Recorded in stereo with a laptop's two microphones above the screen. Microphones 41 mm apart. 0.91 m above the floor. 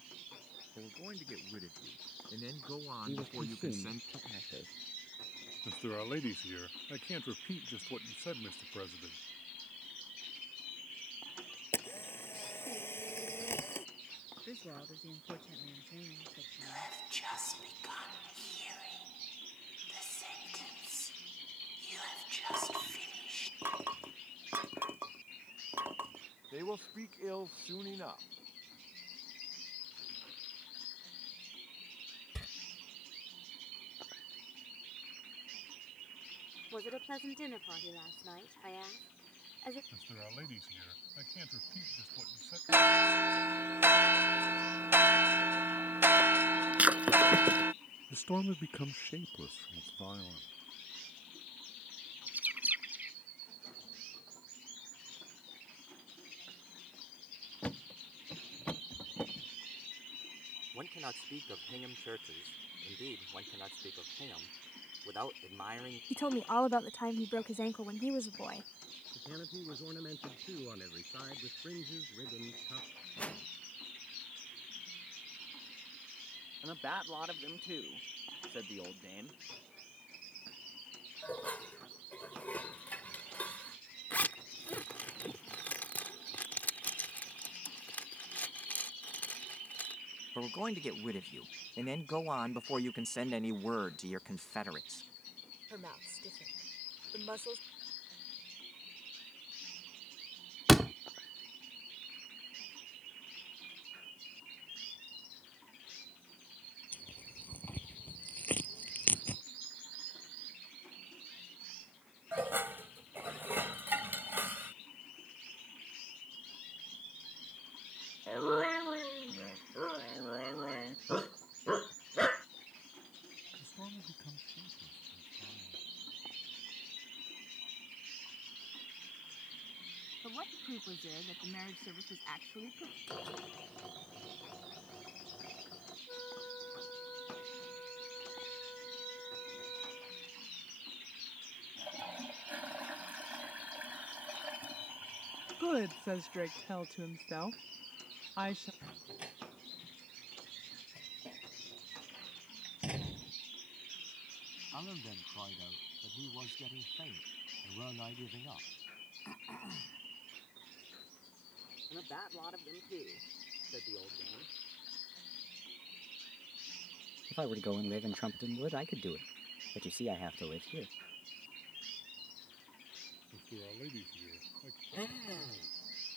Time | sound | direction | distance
0.8 | a man speaking | 15° right (ahead or behind) | ?
3.0 | a man speaking | centre (ahead or behind) | ?
5.7 | a man speaking | 70° left (ahead or behind) | ?
11.7 | a camera shutter | 85° left | ?
14.5 | a woman speaking | 20° left (ahead or behind) | ?
16.6 | whispering | 10° left (ahead or behind) | ?
22.5 | knocking | 75° right (ahead or behind) | ?
26.5 | a man speaking | 40° right (ahead or behind) | ?
32.4 | a door slam | 5° left (ahead or behind) | ?
36.7 | a woman speaking | 30° left (ahead or behind) | ?
39.9 | a man speaking | 10° right (ahead or behind) | ?
42.7 | a bell | 70° right (ahead or behind) | ?
46.7 | breaking glass | 35° right (ahead or behind) | ?
48.1 | a man speaking | 65° left (ahead or behind) | ?
52.3 | a bird | 45° right (ahead or behind) | ?
57.6 | a thud | 35° left (ahead or behind) | ?
60.7 | a man speaking | 70° right (ahead or behind) | ?
66.1 | a woman speaking | 60° left (ahead or behind) | ?
69.2 | a man speaking | 15° right (ahead or behind) | ?
73.2 | a whoosh | 35° left (ahead or behind) | ?
76.6 | a man speaking | 45° right (ahead or behind) | ?
81.2 | dishes clattering | 40° left (ahead or behind) | ?
84.1 | a zipper | 50° left (ahead or behind) | ?
90.3 | a man speaking | 10° left (ahead or behind) | ?
95.7 | a woman speaking | 65° right (ahead or behind) | ?
100.7 | a door slam | centre (ahead or behind) | ?
106.9 | tearing paper | 50° left (ahead or behind) | ?
112.3 | dishes clattering | 65° right (ahead or behind) | ?
118.3 | a dog barking | 15° left (ahead or behind) | ?
123.6 | a man speaking | 80° left | ?
130.2 | a woman speaking | 35° left (ahead or behind) | ?
133.1 | a drill | 15° left (ahead or behind) | ?
136.1 | a flute | 55° left (ahead or behind) | ?
141.8 | a toilet flushing | 45° right (ahead or behind) | ?
145.6 | a woman speaking | 25° right (ahead or behind) | ?
148.8 | a dog barking | 30° right (ahead or behind) | ?
154.7 | a man speaking | 5° right (ahead or behind) | ?
159.2 | throat clearing | 65° left (ahead or behind) | ?
161.9 | a man speaking | 65° left (ahead or behind) | ?
167.3 | a man speaking | 45° right (ahead or behind) | ?
173.3 | a man speaking | 65° left (ahead or behind) | ?
174.9 | a blender | 50° left (ahead or behind) | ?